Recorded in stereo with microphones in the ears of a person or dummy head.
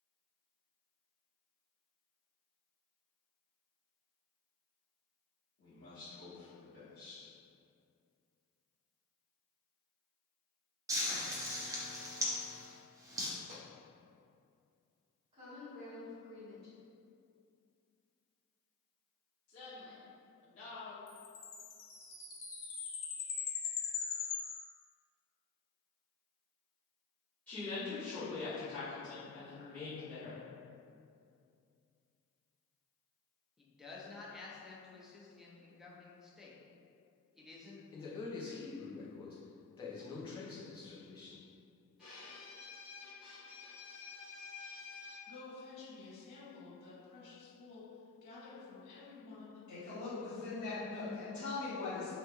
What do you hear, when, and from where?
5.6 s a man speaking: 55° left (ahead or behind), 1.3 m
10.9 s frying: 15° right (ahead or behind), 0.6 m
13.5 s a pop: 40° right (ahead or behind), 0.8 m
15.3 s a woman speaking: 25° right (ahead or behind), 1.3 m
19.5 s a woman speaking: 40° left (ahead or behind), 0.6 m
21.1 s a chime: 65° left (ahead or behind), 0.5 m
27.5 s a woman speaking: 10° left (ahead or behind), 1.6 m
33.6 s a man speaking: centre (ahead or behind), 0.5 m
37.9 s a man speaking: 25° left (ahead or behind), 0.5 m
42.0 s a violin: centre (ahead or behind), 1.4 m
45.3 s a woman speaking: 45° left (ahead or behind), 1.5 m
49.7 s a woman speaking: 45° left (ahead or behind), 1.2 m